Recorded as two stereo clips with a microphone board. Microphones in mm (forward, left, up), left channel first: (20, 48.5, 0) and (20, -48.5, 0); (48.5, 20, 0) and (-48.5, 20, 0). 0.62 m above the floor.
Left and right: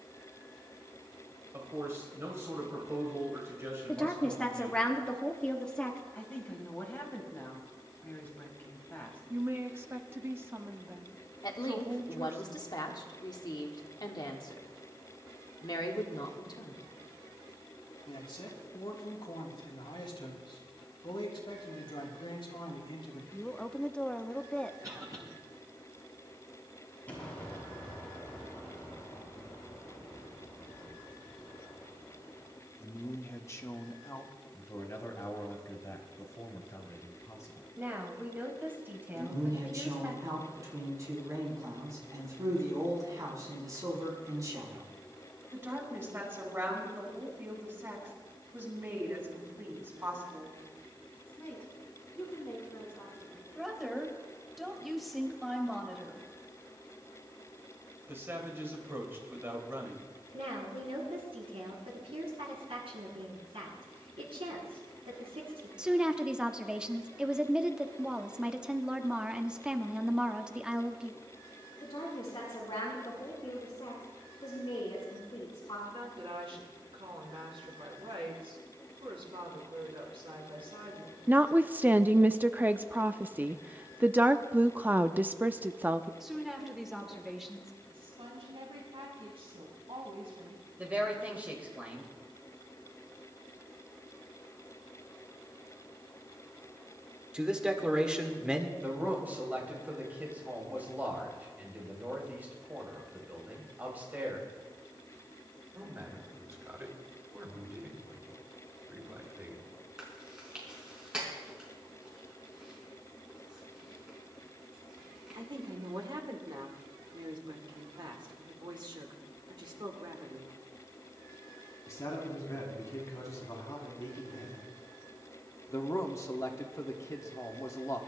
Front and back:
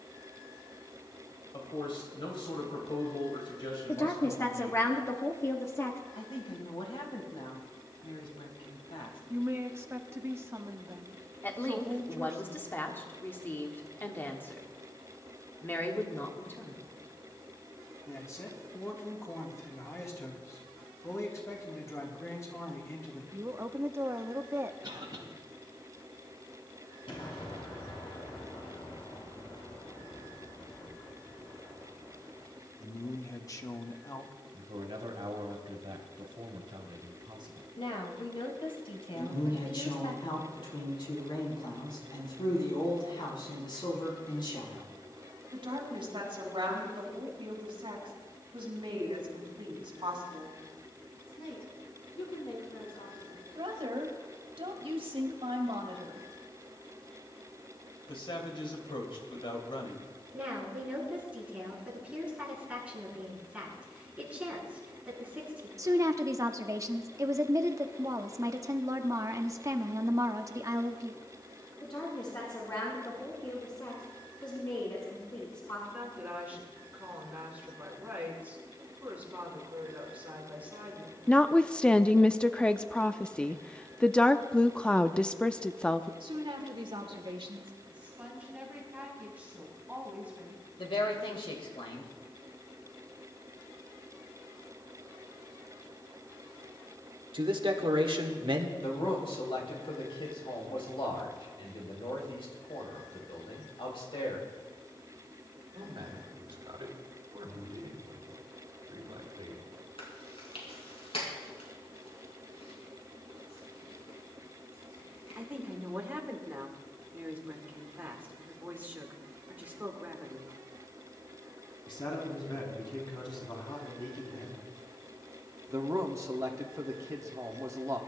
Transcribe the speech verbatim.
Of course, no sort of proposal or The suggestion must darkness come that from me. surrounded the whole field of sex. I think I know what happens now. Mary's breath came fast. You may expect to be summoned then. At so length, one was dispatched, received, and answered. Mary would not return. They had set forth from Corinth in the highest hopes, fully expecting to drive Grant's army into the field. You will open the door a little bit. The moon had shone out. For another hour after that, the former found it impossible. Now, we note this detail. The moon had shone out between two rain clouds and threw the old house into silver and shadow. The darkness that surrounded the whole field of sex was made as complete as possible. Snake, you can make those awesome. Brother, don't you sync my monitor. The savages approached without running. Now, we note this detail for the pure satisfaction of being fact. It chanced that the sixteenth... Soon after these observations, it was admitted that Wallace might attend Lord Mar and his family on the morrow to the Isle of Bute. The darkness that surrounded the whole field of sex was made as complete as possible. Not that I should call him master by rights, for his father rode up side by side with him. Notwithstanding Mister Craig's prophecy, the dark blue cloud dispersed itself. Soon after these observations, a sponge in every package, so always ready. The very thing, she explained. To this declaration, many... The room selected for the kids' home was large and in the northeast corner of the building, upstairs. No matter, it was crowded. Where are we leaving? Pretty black thing. I think I know what happened now. Mary's breath came fast, her voice shook, but she spoke rapidly. He sat up in his bed and became conscious of a hot and aching head. The room selected for the kids' home was large.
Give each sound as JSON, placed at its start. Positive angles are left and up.
{"t": 1.5, "sound": "a man speaking", "azimuth_deg": -30, "distance_m": 2.5}
{"t": 3.9, "sound": "a woman speaking", "azimuth_deg": 20, "distance_m": 1.3}
{"t": 6.2, "sound": "a woman speaking", "azimuth_deg": 20, "distance_m": 3.0}
{"t": 9.3, "sound": "a woman speaking", "azimuth_deg": -135, "distance_m": 1.1}
{"t": 11.4, "sound": "a woman speaking", "azimuth_deg": 60, "distance_m": 1.6}
{"t": 18.1, "sound": "a man speaking", "azimuth_deg": 55, "distance_m": 3.5}
{"t": 23.3, "sound": "a woman speaking", "azimuth_deg": 160, "distance_m": 0.7}
{"t": 24.8, "sound": "a cough", "azimuth_deg": -140, "distance_m": 4.0}
{"t": 27.1, "sound": "an explosion", "azimuth_deg": 20, "distance_m": 6.0}
{"t": 32.8, "sound": "a man speaking", "azimuth_deg": 40, "distance_m": 1.1}
{"t": 34.5, "sound": "a man speaking", "azimuth_deg": 150, "distance_m": 2.0}
{"t": 37.8, "sound": "a woman speaking", "azimuth_deg": -20, "distance_m": 3.0}
{"t": 39.1, "sound": "a man speaking", "azimuth_deg": -35, "distance_m": 5.0}
{"t": 45.5, "sound": "a woman speaking", "azimuth_deg": -150, "distance_m": 5.5}
{"t": 51.2, "sound": "a woman speaking", "azimuth_deg": 25, "distance_m": 5.0}
{"t": 53.5, "sound": "a woman speaking", "azimuth_deg": 180, "distance_m": 3.0}
{"t": 58.1, "sound": "a man speaking", "azimuth_deg": -25, "distance_m": 2.5}
{"t": 60.3, "sound": "a woman speaking", "azimuth_deg": -105, "distance_m": 6.0}
{"t": 65.8, "sound": "a woman speaking", "azimuth_deg": -160, "distance_m": 0.9}
{"t": 71.8, "sound": "a woman speaking", "azimuth_deg": 40, "distance_m": 7.0}
{"t": 75.9, "sound": "a woman speaking", "azimuth_deg": -105, "distance_m": 6.0}
{"t": 81.3, "sound": "a woman speaking", "azimuth_deg": -60, "distance_m": 0.5}
{"t": 86.2, "sound": "a woman speaking", "azimuth_deg": -175, "distance_m": 2.0}
{"t": 87.9, "sound": "a woman speaking", "azimuth_deg": -105, "distance_m": 3.5}
{"t": 90.8, "sound": "a woman speaking", "azimuth_deg": -15, "distance_m": 3.0}
{"t": 97.3, "sound": "a man speaking", "azimuth_deg": -170, "distance_m": 1.7}
{"t": 98.8, "sound": "a man speaking", "azimuth_deg": -20, "distance_m": 4.0}
{"t": 105.7, "sound": "a man speaking", "azimuth_deg": -150, "distance_m": 4.5}
{"t": 110.0, "sound": "chewing", "azimuth_deg": -10, "distance_m": 5.0}
{"t": 115.3, "sound": "a woman speaking", "azimuth_deg": -110, "distance_m": 2.0}
{"t": 121.9, "sound": "a man speaking", "azimuth_deg": 35, "distance_m": 4.5}
{"t": 125.7, "sound": "a man speaking", "azimuth_deg": 135, "distance_m": 1.4}